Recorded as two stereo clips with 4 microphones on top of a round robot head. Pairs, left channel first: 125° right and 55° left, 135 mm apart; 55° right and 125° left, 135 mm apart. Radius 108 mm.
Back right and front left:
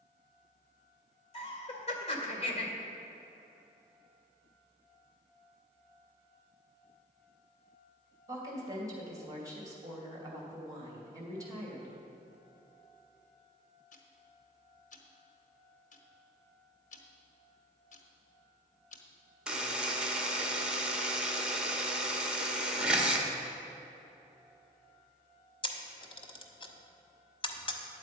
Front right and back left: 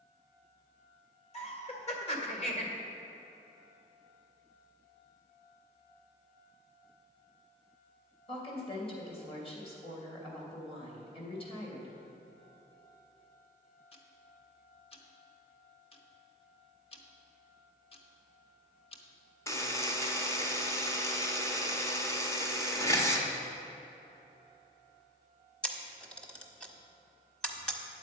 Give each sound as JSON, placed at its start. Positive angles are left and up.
{"t": 1.3, "sound": "laughter", "azimuth_deg": -85, "distance_m": 2.0}
{"t": 8.3, "sound": "a woman speaking", "azimuth_deg": -10, "distance_m": 2.5}
{"t": 13.9, "sound": "ticking", "azimuth_deg": -100, "distance_m": 1.0}
{"t": 19.5, "sound": "a buzzer", "azimuth_deg": -20, "distance_m": 1.4}
{"t": 25.6, "sound": "a camera shutter", "azimuth_deg": -135, "distance_m": 1.2}